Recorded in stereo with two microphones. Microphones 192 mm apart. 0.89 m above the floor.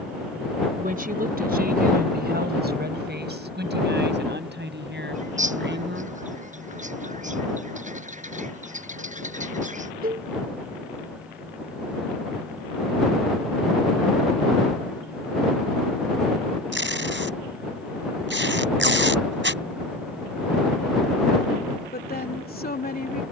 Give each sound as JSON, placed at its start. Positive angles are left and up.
{"t": 0.8, "sound": "a woman speaking", "side_deg": -45}
{"t": 5.2, "sound": "a bird", "side_deg": -40}
{"t": 10.0, "sound": "a cowbell", "side_deg": -50}
{"t": 16.7, "sound": "tape being pulled", "side_deg": -80}
{"t": 21.9, "sound": "a woman speaking", "side_deg": 50}